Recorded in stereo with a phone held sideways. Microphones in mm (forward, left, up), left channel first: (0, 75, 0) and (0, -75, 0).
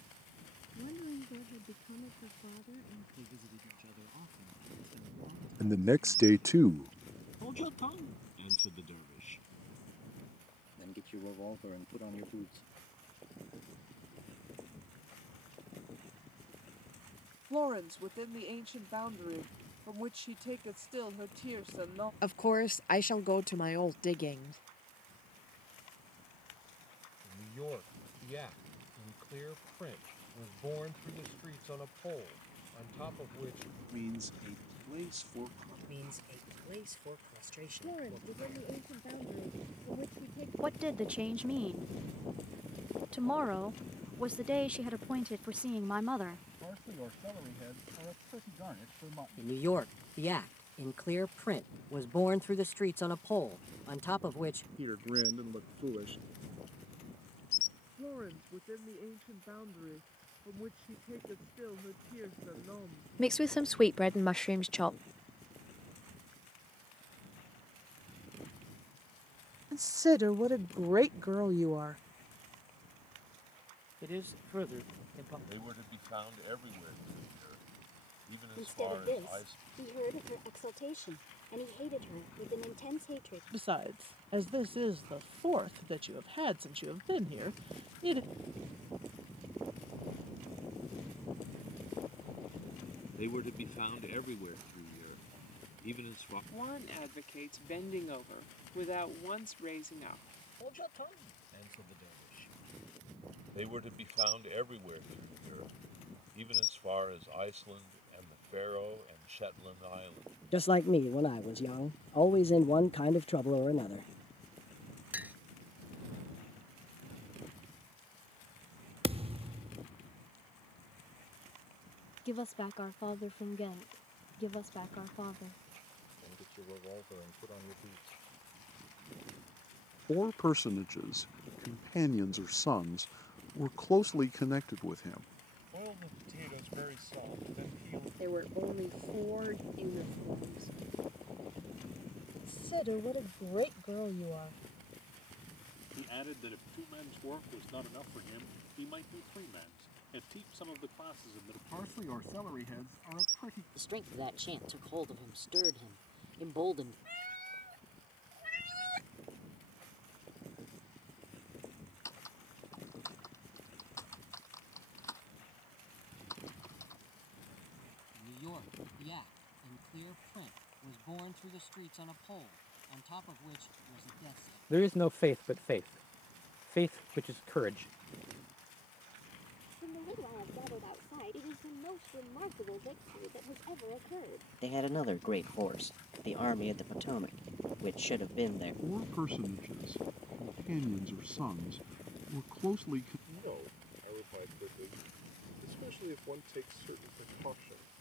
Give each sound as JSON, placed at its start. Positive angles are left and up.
{"t": 0.8, "sound": "a woman speaking", "side_deg": 65}
{"t": 3.2, "sound": "a man speaking", "side_deg": -90}
{"t": 5.6, "sound": "a man speaking", "side_deg": -20}
{"t": 7.4, "sound": "a man speaking", "side_deg": 55}
{"t": 10.8, "sound": "a man speaking", "side_deg": 75}
{"t": 17.5, "sound": "a woman speaking", "side_deg": -40}
{"t": 22.2, "sound": "a woman speaking", "side_deg": 75}
{"t": 27.2, "sound": "a man speaking", "side_deg": 10}
{"t": 33.9, "sound": "a man speaking", "side_deg": -50}
{"t": 35.9, "sound": "a man speaking", "side_deg": -85}
{"t": 37.8, "sound": "a woman speaking", "side_deg": 65}
{"t": 40.6, "sound": "a woman speaking", "side_deg": -10}
{"t": 46.6, "sound": "a man speaking", "side_deg": -5}
{"t": 49.4, "sound": "a man speaking", "side_deg": 15}
{"t": 54.8, "sound": "a man speaking", "side_deg": -45}
{"t": 58.0, "sound": "a woman speaking", "side_deg": -5}
{"t": 63.2, "sound": "a woman speaking", "side_deg": 5}
{"t": 69.7, "sound": "a woman speaking", "side_deg": -25}
{"t": 74.0, "sound": "a man speaking", "side_deg": -15}
{"t": 75.5, "sound": "a man speaking", "side_deg": -35}
{"t": 78.6, "sound": "a woman speaking", "side_deg": 70}
{"t": 83.5, "sound": "a woman speaking", "side_deg": -40}
{"t": 93.2, "sound": "a man speaking", "side_deg": 65}
{"t": 96.5, "sound": "a woman speaking", "side_deg": 70}
{"t": 100.6, "sound": "a man speaking", "side_deg": 85}
{"t": 103.5, "sound": "a man speaking", "side_deg": -55}
{"t": 110.5, "sound": "a man speaking", "side_deg": 45}
{"t": 115.1, "sound": "a clink", "side_deg": -10}
{"t": 119.0, "sound": "a thud", "side_deg": -40}
{"t": 122.2, "sound": "a woman speaking", "side_deg": 45}
{"t": 126.2, "sound": "a man speaking", "side_deg": 40}
{"t": 130.1, "sound": "a man speaking", "side_deg": 25}
{"t": 135.7, "sound": "a man speaking", "side_deg": -85}
{"t": 138.2, "sound": "a woman speaking", "side_deg": -85}
{"t": 142.4, "sound": "a woman speaking", "side_deg": 40}
{"t": 146.0, "sound": "a man speaking", "side_deg": 40}
{"t": 151.7, "sound": "a man speaking", "side_deg": 15}
{"t": 153.8, "sound": "a man speaking", "side_deg": -40}
{"t": 157.1, "sound": "a cat meowing", "side_deg": -85}
{"t": 162.1, "sound": "typing on a keyboard", "side_deg": 20}
{"t": 168.1, "sound": "a man speaking", "side_deg": 40}
{"t": 174.7, "sound": "a man speaking", "side_deg": 15}
{"t": 179.8, "sound": "a woman speaking", "side_deg": 55}
{"t": 184.6, "sound": "a man speaking", "side_deg": 50}
{"t": 188.8, "sound": "a man speaking", "side_deg": -10}
{"t": 193.3, "sound": "a man speaking", "side_deg": -85}